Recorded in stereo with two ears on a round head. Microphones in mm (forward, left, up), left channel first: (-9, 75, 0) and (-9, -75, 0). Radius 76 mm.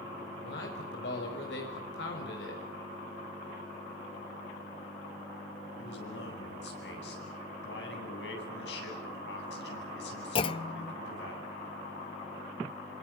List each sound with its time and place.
0.4 s a man speaking: 85° left, 6.5 m
5.8 s a man speaking: 80° left, 9.5 m
10.3 s a clunk: 35° left (ahead or behind), 0.7 m